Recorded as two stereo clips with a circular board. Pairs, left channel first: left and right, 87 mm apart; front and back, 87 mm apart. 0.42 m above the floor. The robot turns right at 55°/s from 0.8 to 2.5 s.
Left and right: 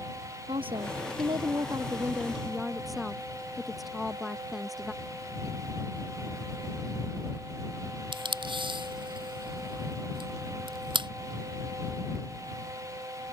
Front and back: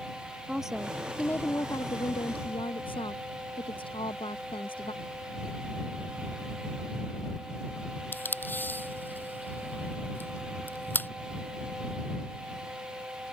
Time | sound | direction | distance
0.5 | a woman speaking | 95° right | ?
8.1 | tape being pulled | 70° right | ?